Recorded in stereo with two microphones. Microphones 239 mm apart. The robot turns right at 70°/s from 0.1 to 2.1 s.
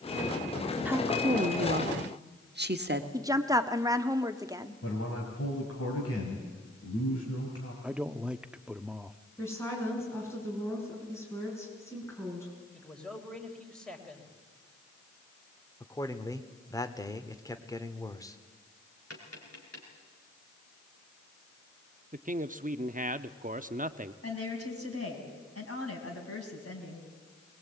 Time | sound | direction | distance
0.8 | a woman speaking | 170° right | 1.3 m
3.1 | a woman speaking | 15° right (ahead or behind) | 1.0 m
4.8 | a man speaking | 65° left (ahead or behind) | 3 m
7.8 | a man speaking | 5° right (ahead or behind) | 0.7 m
9.4 | a woman speaking | 10° left (ahead or behind) | 6 m
12.7 | a man speaking | centre (ahead or behind) | 3 m
15.8 | a man speaking | 15° left (ahead or behind) | 1.3 m
19.1 | tapping | 75° left (ahead or behind) | 3.5 m
22.1 | a man speaking | 30° right (ahead or behind) | 0.7 m
24.2 | a woman speaking | 65° left (ahead or behind) | 4.5 m